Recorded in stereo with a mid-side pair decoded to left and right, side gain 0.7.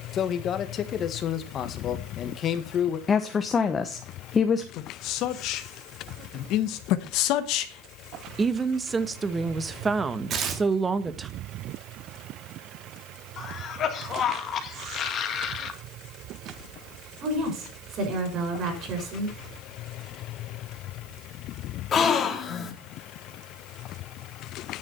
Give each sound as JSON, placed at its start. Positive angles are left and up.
{"t": 0.1, "sound": "a man speaking", "azimuth_deg": 40, "distance_m": 1.7}
{"t": 3.1, "sound": "a woman speaking", "azimuth_deg": 25, "distance_m": 1.0}
{"t": 4.8, "sound": "a man speaking", "azimuth_deg": 60, "distance_m": 1.5}
{"t": 6.9, "sound": "a man speaking", "azimuth_deg": 65, "distance_m": 1.1}
{"t": 8.4, "sound": "a woman speaking", "azimuth_deg": -20, "distance_m": 1.1}
{"t": 10.3, "sound": "tearing paper", "azimuth_deg": -45, "distance_m": 1.9}
{"t": 13.4, "sound": "a cough", "azimuth_deg": 45, "distance_m": 1.9}
{"t": 17.2, "sound": "a woman speaking", "azimuth_deg": -45, "distance_m": 5.5}
{"t": 21.9, "sound": "a gasp", "azimuth_deg": 35, "distance_m": 2.0}